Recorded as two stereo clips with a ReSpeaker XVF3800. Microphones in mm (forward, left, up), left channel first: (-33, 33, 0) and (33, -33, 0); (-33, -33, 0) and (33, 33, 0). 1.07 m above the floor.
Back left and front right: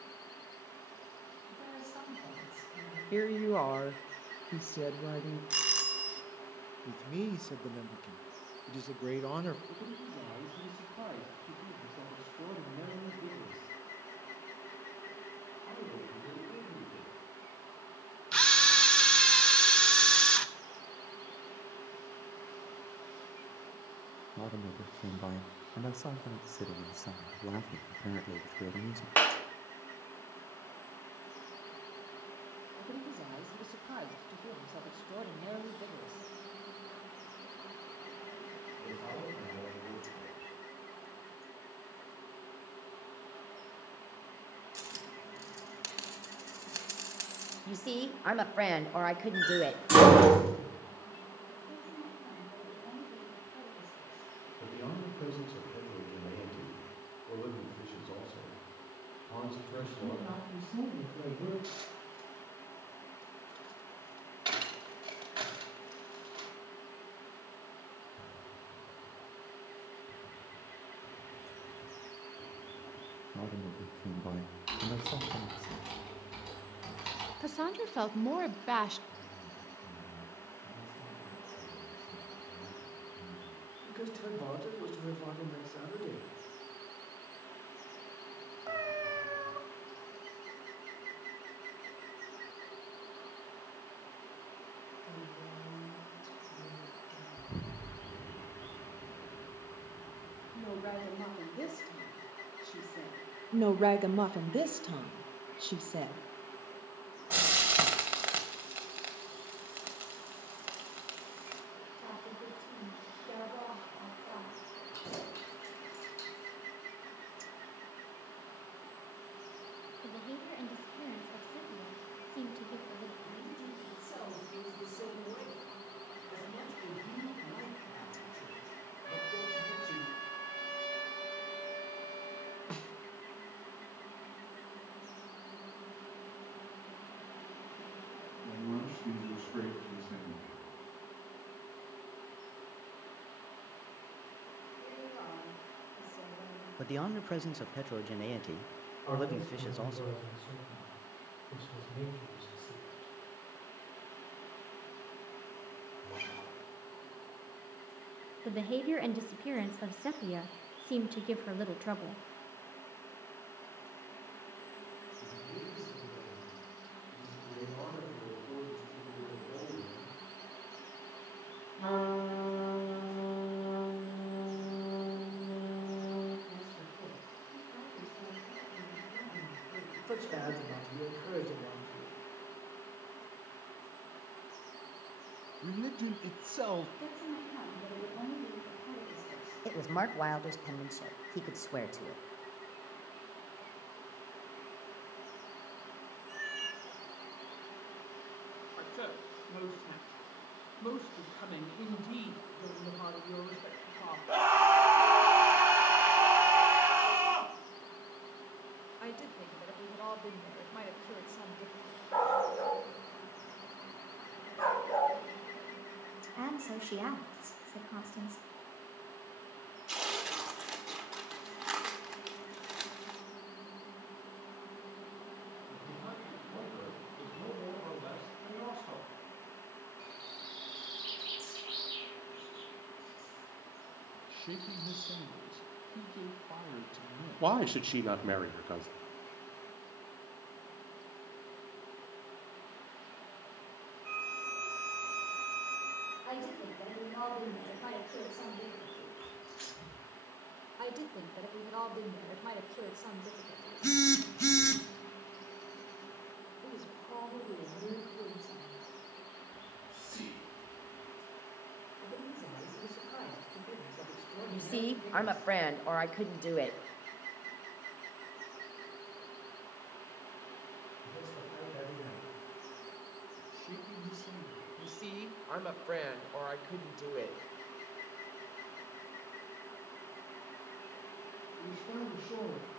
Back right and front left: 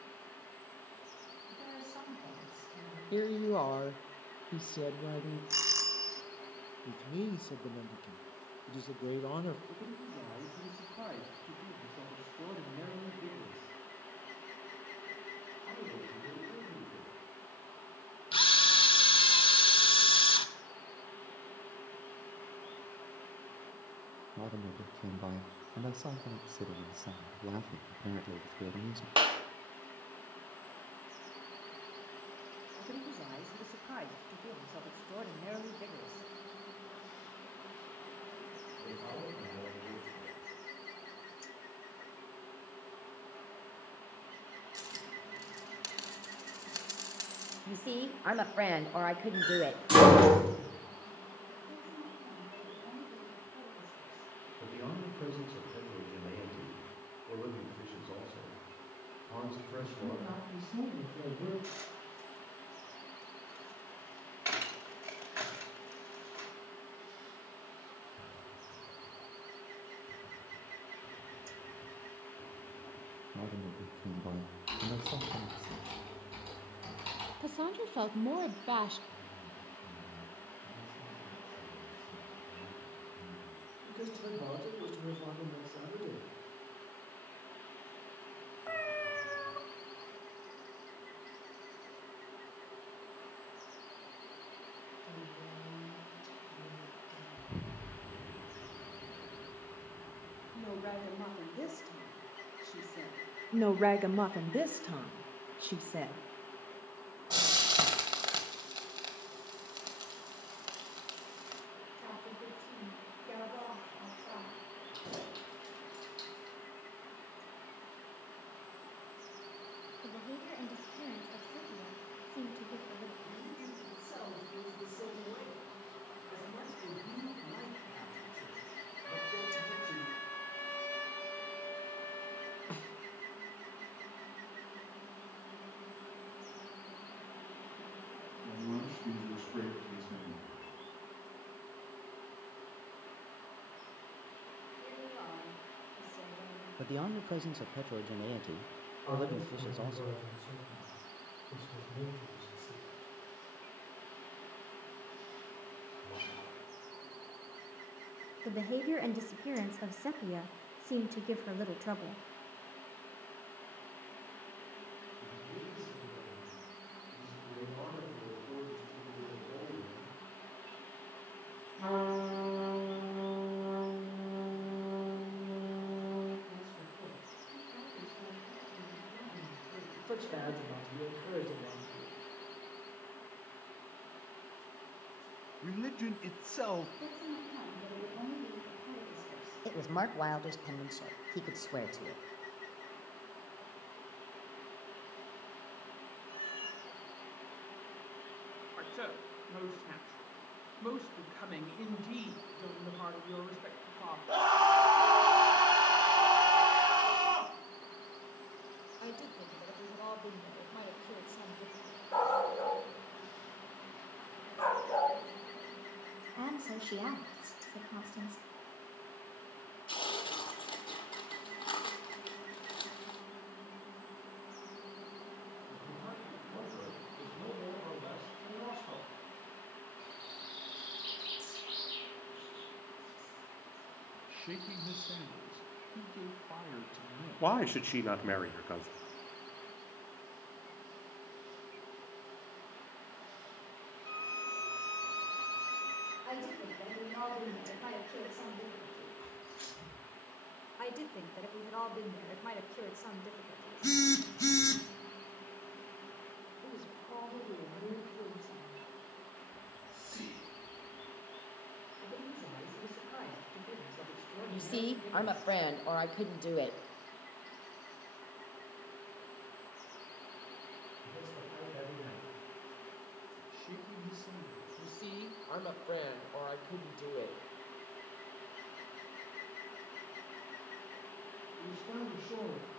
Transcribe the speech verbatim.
Here you are, he said, writing. With me, said the mendicant. It is a great honor. Opening his eyes, he was surprised to read himself extraordinarily vigorous. I will do everything. An automaker came by, and I saw Yank sitting in the sun, laughing, apparently with great amusement. Opening his eyes, he was surprised to feel himself extraordinarily vigorous. Without more water. You see, I'm a friend, or I couldn't do it. But the omnipresence of heterogeneity, or living fishes also, ponds fresh water. Automaker came by, and I saw him sit. Cassandra felt more abashed. Because Ted Bonter was to her father next Saturday. No ragamuffin this time, she said. No ragamuffin this time, she said. Chapter fifteen, Gavroche outside. The behavior and disappearance of Cynthia seemed to hit the little Beauty itself is the silver way. As much as you might have to take, but just mixing. At once, these were scraped from his memory. Here you are, he said, writing. But the omnipresence of heterogeneity, or living fishes also. This was nature's decision. The behavior and disappearance of Cynthia seemed to give her little trouble. Such fads are not to be encouraged in young people. Religion itself. It's not come that it would only be a part of his face. It was Mark Wilder's penmanship. He could swear to it. Quite so. Most handsome. Most becoming, indeed, on the part of your respected father. I did think that if we had all been there, it might have cured some difficulty. And so she acts, said Constance. The Kentucky Blucher is no more or less than Roscoe. Shaking his sandals, he gave fire to men. Why should she not marry her cousin? I did think that if we had all been there, it might have cured some difficulty. I did think that if we had all been there, it might have cured some difficulty. It was probably a mere coincidence. See. Opening his eyes, he was surprised to feel himself extraordinarily. You see, I'm a friend, or I couldn't do it. He hits the pipe every night. Shaking his sandals. You see, I'm a friend, or I couldn't do it. It was found ashore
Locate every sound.
1.5 s a woman speaking: 15° left, 6.5 m
3.1 s a woman speaking: 160° right, 0.5 m
5.5 s a doorbell: 25° left, 0.5 m
6.8 s a man speaking: 140° right, 0.5 m
9.7 s a man speaking: 15° right, 1.5 m
15.7 s a man speaking: 145° left, 3.5 m
18.3 s a camera shutter: 145° right, 0.6 m
24.4 s a man speaking: 80° left, 0.5 m
29.2 s a clap: 65° left, 1.2 m
32.8 s a man speaking: 20° right, 1.3 m
38.8 s a man speaking: 50° left, 6 m
44.8 s a dropped coin: 5° left, 1.7 m
47.7 s a woman speaking: 35° left, 0.6 m
49.3 s a door slam: 20° left, 9 m
51.7 s a woman speaking: 60° left, 2.5 m
54.6 s a man speaking: 120° left, 4 m
59.8 s a man speaking: 25° left, 9.5 m
61.6 s dishes clattering: 15° right, 1.7 m
68.2 s tapping: 155° left, 4.5 m
73.3 s a man speaking: 60° left, 0.9 m
74.7 s typing on a keyboard: 40° left, 6.5 m
77.4 s a woman speaking: 40° left, 0.6 m
79.1 s a man speaking: 10° left, 9 m
83.8 s a man speaking: 55° left, 2.5 m
88.7 s a cat meowing: 70° right, 1.3 m
95.0 s a woman speaking: 175° left, 5 m
97.4 s an explosion: 135° left, 0.6 m
100.5 s a woman speaking: 175° left, 1.7 m
103.5 s a woman speaking: 25° right, 0.7 m
107.3 s frying: 20° left, 1.6 m
112.0 s a woman speaking: 15° right, 4.5 m
114.9 s keys jangling: 75° left, 3 m
120.0 s a woman speaking: 160° left, 1.6 m
123.2 s a man speaking: 150° left, 3 m
129.0 s a trumpet: 160° left, 1.5 m
132.7 s a snare drum: 170° right, 0.7 m
138.4 s a man speaking: 25° left, 9 m
144.8 s a woman speaking: 140° left, 3 m
146.8 s a man speaking: 50° left, 0.5 m
149.0 s a man speaking: 165° left, 5.5 m
156.0 s a guitar: 160° right, 1.6 m
158.4 s a woman speaking: 20° left, 0.6 m
165.2 s a man speaking: 90° left, 5 m
171.8 s a trumpet: 130° left, 4.5 m
176.5 s a woman speaking: 75° left, 4.5 m
180.1 s a man speaking: 15° left, 3 m
185.6 s a man speaking: 60° right, 0.6 m
187.0 s a woman speaking: 70° left, 2.5 m
189.7 s a woman speaking: 170° right, 0.7 m
196.3 s a cat meowing: 130° right, 1.0 m
198.7 s a woman speaking: 125° left, 1.4 m
204.3 s a scream: 20° left, 1.7 m
209.0 s a woman speaking: 150° right, 1.3 m
212.1 s a dog barking: 170° left, 2.5 m
216.4 s a woman speaking: 20° left, 1.7 m
219.9 s tearing paper: 130° right, 0.9 m
225.7 s a man speaking: 30° left, 9.5 m
230.0 s a bird: straight ahead, 6.5 m
234.1 s a man speaking: 30° right, 1.0 m
237.4 s a man speaking: 70° right, 0.7 m
244.1 s a violin: 55° left, 2.5 m
246.2 s a woman speaking: 105° left, 3.5 m
249.2 s footsteps: 50° left, 5.5 m
250.8 s a woman speaking: 65° right, 1.1 m
253.8 s a phone buzzing: 175° right, 1.3 m
256.6 s a woman speaking: 175° right, 2 m
259.5 s whispering: 10° left, 4 m
262.0 s a man speaking: 150° left, 3.5 m
264.5 s a woman speaking: 150° right, 0.7 m
271.0 s a man speaking: 90° left, 4 m
273.4 s a man speaking: 10° left, 1.9 m
274.8 s a woman speaking: 130° right, 1.0 m
281.6 s a man speaking: 125° left, 2.5 m